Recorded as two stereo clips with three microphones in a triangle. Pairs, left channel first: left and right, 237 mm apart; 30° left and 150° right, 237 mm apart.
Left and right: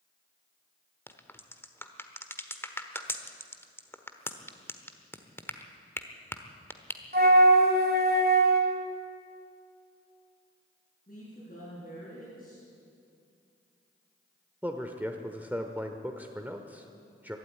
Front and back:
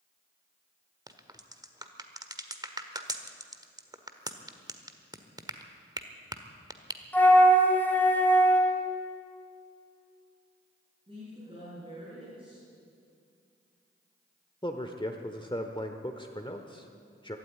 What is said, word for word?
Clover's gift was a set of blank books for notes,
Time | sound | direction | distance
1.1 | a crack | 160° left | 1.3 m
7.1 | a flute | 50° right | 2.0 m
11.1 | a woman speaking | 145° left | 6.5 m
14.6 | a man speaking | 15° right | 1.0 m